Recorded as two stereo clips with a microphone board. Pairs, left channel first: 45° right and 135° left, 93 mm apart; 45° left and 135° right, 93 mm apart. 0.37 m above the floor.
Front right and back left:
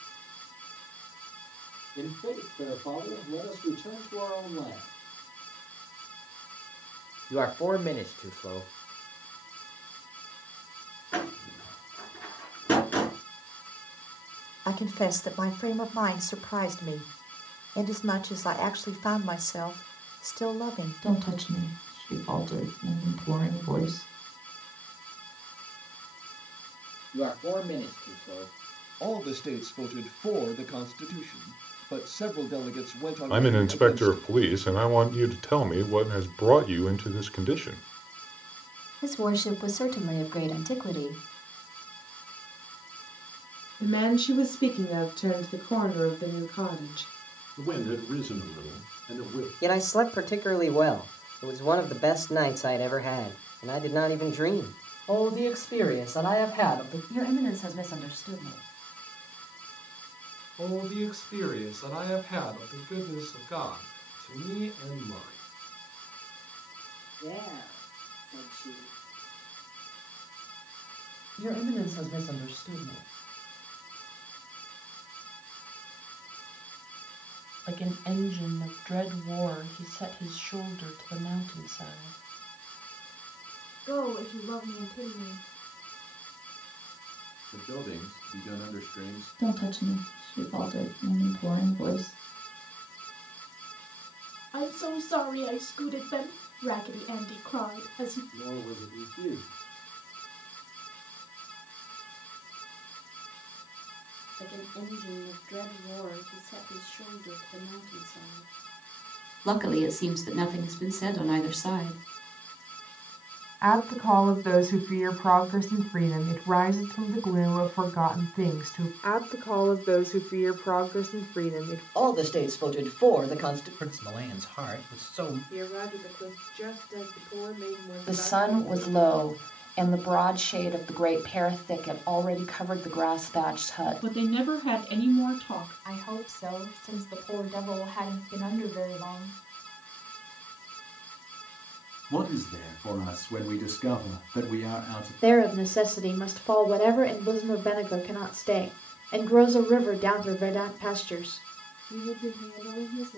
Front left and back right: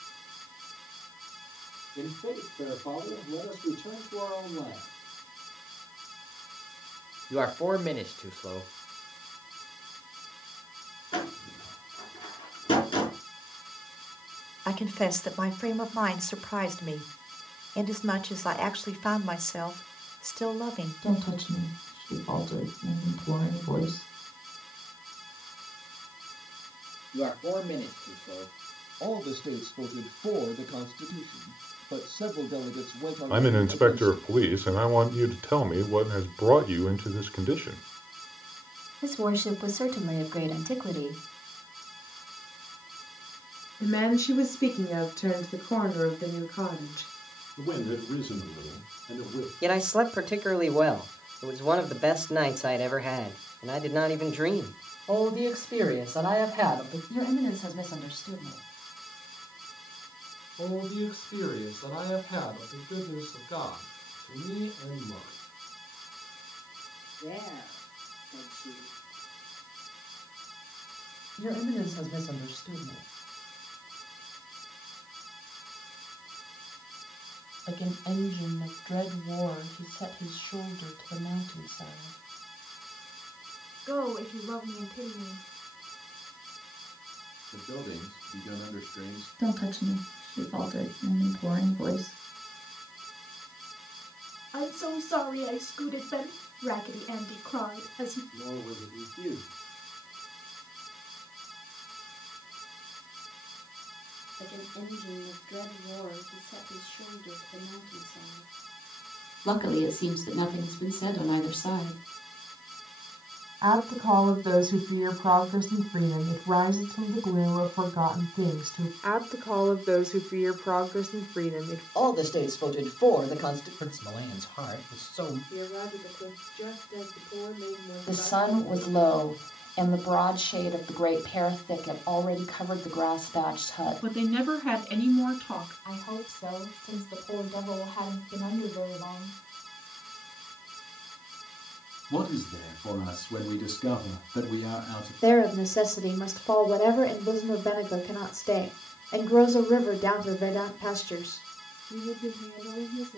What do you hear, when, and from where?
1.9 s a man speaking: straight ahead, 7.5 m
7.3 s a man speaking: 40° right, 0.9 m
11.1 s a door slam: 30° left, 4.5 m
14.7 s a woman speaking: 35° right, 1.3 m
21.0 s a woman speaking: 45° left, 3.5 m
27.1 s a man speaking: 10° left, 8 m
29.0 s a man speaking: 135° right, 1.7 m
33.3 s a man speaking: 140° right, 0.8 m
39.0 s a woman speaking: 75° right, 2.0 m
43.8 s a woman speaking: 10° right, 4 m
47.6 s a man speaking: 30° left, 3.5 m
49.6 s a man speaking: 60° right, 1.3 m
55.1 s a man speaking: 70° right, 1.9 m
57.1 s a woman speaking: 20° left, 3 m
60.6 s a man speaking: 45° left, 4 m
67.2 s a woman speaking: straight ahead, 7.5 m
71.4 s a woman speaking: 15° left, 2 m
77.7 s a woman speaking: 55° left, 2.5 m
83.9 s a woman speaking: 55° right, 3.5 m
87.5 s a man speaking: 15° left, 4.5 m
89.4 s a woman speaking: 45° right, 5 m
94.5 s a woman speaking: 10° right, 4 m
98.3 s a man speaking: 30° right, 7 m
104.4 s a woman speaking: 20° left, 6 m
109.5 s a woman speaking: 45° left, 3 m
113.6 s a woman speaking: 115° right, 2 m
119.0 s a woman speaking: 70° right, 0.8 m
122.0 s a man speaking: 30° left, 2 m
123.8 s a man speaking: 65° left, 1.5 m
125.5 s a woman speaking: 45° left, 5.5 m
128.1 s a woman speaking: 35° left, 2 m
134.0 s a woman speaking: 35° right, 4.5 m
135.8 s a woman speaking: 50° left, 3 m
142.1 s a man speaking: 20° left, 2.5 m
145.2 s a woman speaking: 20° left, 1.4 m
151.9 s a woman speaking: 5° left, 6.5 m